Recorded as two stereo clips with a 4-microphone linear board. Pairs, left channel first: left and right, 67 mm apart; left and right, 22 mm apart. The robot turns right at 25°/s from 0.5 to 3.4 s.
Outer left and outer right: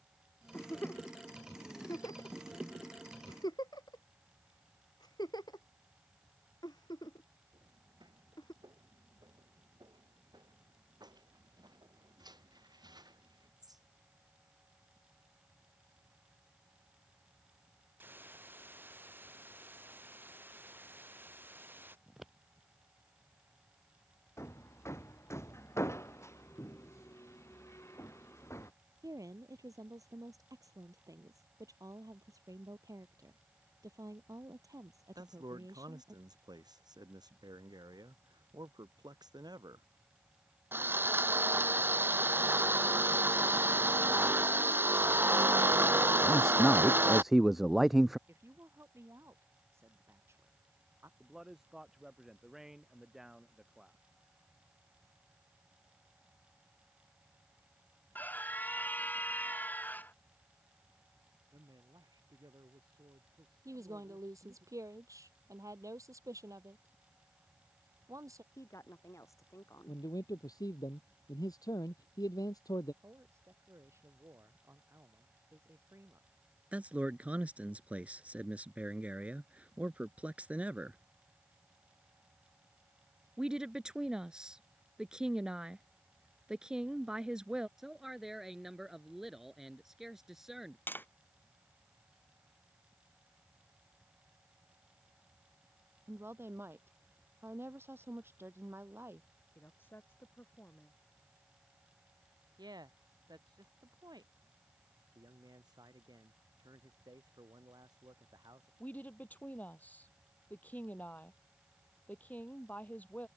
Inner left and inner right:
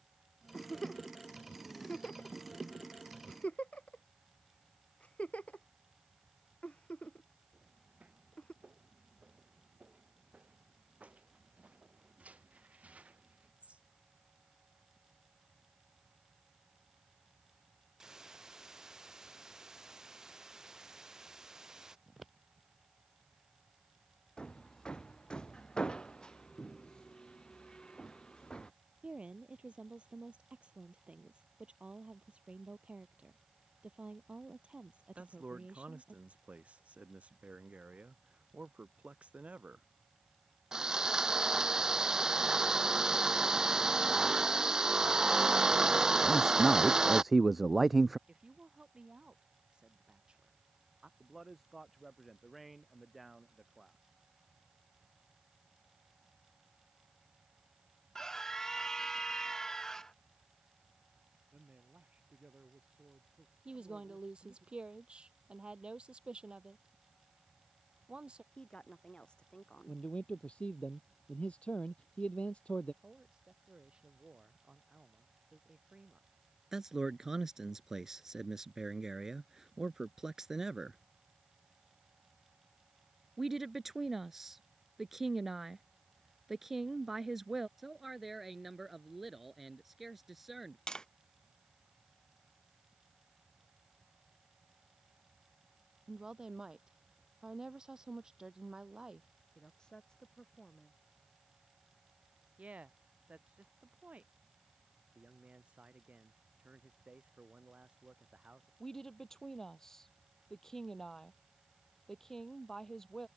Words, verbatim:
Herein it resembles the most excellent things, which all have this rainbow character, defying all attempts at That's appropriation. That's Lord Coniston's place, said Miss Berengaria, more perplexed than ever. Last night, as he was alighting from... If you will help me out, said the bachelor. The blood is thought to represent the rain, and the down the cloud. He was going to lose his peerage, and had no suspicion of it. Once he'd got nothing else to think on. When De Winter perceived them, in his turn, he advanced toward the poet's declaration of war on Alma is a Fremont. That's Lord Coniston's place, said Miss Berengaria, more perplexed than ever. We did it between us, the king and I. The king, by his will. So are there a number of little and scarce discerned... And well they might, for I never saw so much dirt in my life. It upsets the performance. Yeah, that's just the point. The young man sighed again, turned his face for one last look at the house. We did it between us, the king and I. The king, by his will.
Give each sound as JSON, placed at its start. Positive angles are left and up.
{"t": 0.5, "sound": "a giggle", "side_deg": 20}
{"t": 7.5, "sound": "footsteps", "side_deg": -90}
{"t": 13.6, "sound": "a bird", "side_deg": -65}
{"t": 18.0, "sound": "a hiss", "side_deg": -30}
{"t": 22.1, "sound": "scissors", "side_deg": -5}
{"t": 24.4, "sound": "hammering", "side_deg": 40}
{"t": 29.0, "sound": "a woman speaking", "side_deg": -55}
{"t": 35.1, "sound": "a man speaking", "side_deg": -75}
{"t": 40.7, "sound": "sawing", "side_deg": -30}
{"t": 46.2, "sound": "a man speaking", "side_deg": -5}
{"t": 48.3, "sound": "a woman speaking", "side_deg": -40}
{"t": 51.2, "sound": "a man speaking", "side_deg": -5}
{"t": 58.1, "sound": "a scream", "side_deg": 25}
{"t": 61.5, "sound": "a man speaking", "side_deg": -70}
{"t": 63.6, "sound": "a woman speaking", "side_deg": -50}
{"t": 68.5, "sound": "a woman speaking", "side_deg": 45}
{"t": 69.9, "sound": "a man speaking", "side_deg": 60}
{"t": 73.0, "sound": "a man speaking", "side_deg": -40}
{"t": 76.7, "sound": "a man speaking", "side_deg": -20}
{"t": 83.4, "sound": "a woman speaking", "side_deg": -10}
{"t": 87.8, "sound": "a man speaking", "side_deg": -5}
{"t": 90.9, "sound": "tapping", "side_deg": 30}
{"t": 96.1, "sound": "a woman speaking", "side_deg": -35}
{"t": 99.5, "sound": "a woman speaking", "side_deg": 30}
{"t": 102.6, "sound": "a woman speaking", "side_deg": -75}
{"t": 105.2, "sound": "a man speaking", "side_deg": -70}
{"t": 108.8, "sound": "a woman speaking", "side_deg": 25}